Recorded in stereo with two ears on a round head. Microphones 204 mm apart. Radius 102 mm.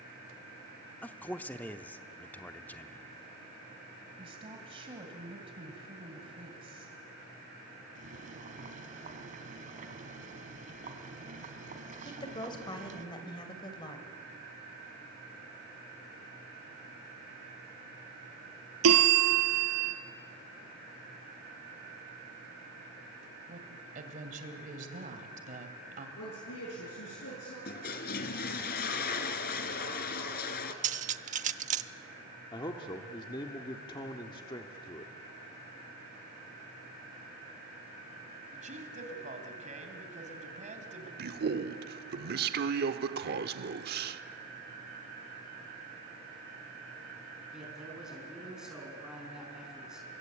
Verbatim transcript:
Of course it is, retorted Jenny. He stopped short and looked me full in the face. Keep the girls quiet and let me have a good lark. What adventure is that? That uh... What's the issue? She stood so I hope so. His name will give tone and strength to it. The chief difficulty came because of Japan's difficulty. Behold, the mystery of the cosmos. Yet there was a human soul crying out efforts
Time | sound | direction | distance
1.0 | a man speaking | 10° left (ahead or behind) | 0.7 m
4.2 | a woman speaking | 25° right (ahead or behind) | 2.5 m
8.0 | boiling | 35° right (ahead or behind) | 1.8 m
12.1 | a woman speaking | 20° left (ahead or behind) | 2.5 m
18.8 | a bell | 70° right (ahead or behind) | 2 m
23.5 | a woman speaking | 35° right (ahead or behind) | 2.5 m
26.2 | a woman speaking | 75° left (ahead or behind) | 5.5 m
27.6 | a toilet flushing | 45° left (ahead or behind) | 1.7 m
30.8 | cutlery clinking | 35° right (ahead or behind) | 0.7 m
32.5 | a man speaking | 20° left (ahead or behind) | 1.3 m
38.5 | a man speaking | 35° right (ahead or behind) | 3.5 m
41.2 | a man speaking | 45° right (ahead or behind) | 1.0 m
47.5 | a man speaking | 5° right (ahead or behind) | 5.5 m